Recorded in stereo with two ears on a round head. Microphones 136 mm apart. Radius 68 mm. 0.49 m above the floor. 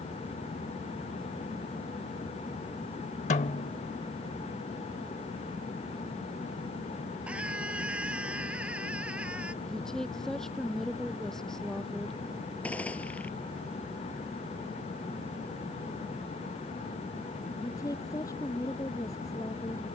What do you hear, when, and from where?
3.3 s a snare drum: 45° left (ahead or behind)
7.3 s a scream: 10° right (ahead or behind)
9.6 s a woman speaking: 5° left (ahead or behind)
12.6 s a gunshot: 10° left (ahead or behind)
17.6 s a woman speaking: 20° left (ahead or behind)